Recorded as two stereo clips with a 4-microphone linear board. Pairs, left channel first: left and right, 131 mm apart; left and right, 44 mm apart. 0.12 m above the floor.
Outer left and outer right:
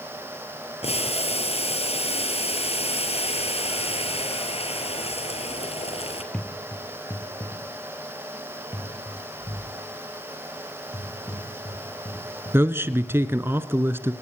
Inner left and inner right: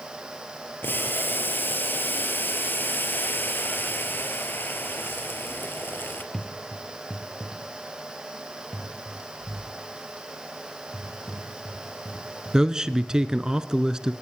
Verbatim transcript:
Those should be taken off the list of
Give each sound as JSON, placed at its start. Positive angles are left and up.
{"t": 0.8, "sound": "boiling", "side_deg": 55, "distance_m": 3.0}
{"t": 6.3, "sound": "footsteps", "side_deg": 10, "distance_m": 1.8}
{"t": 12.5, "sound": "a man speaking", "side_deg": -20, "distance_m": 1.1}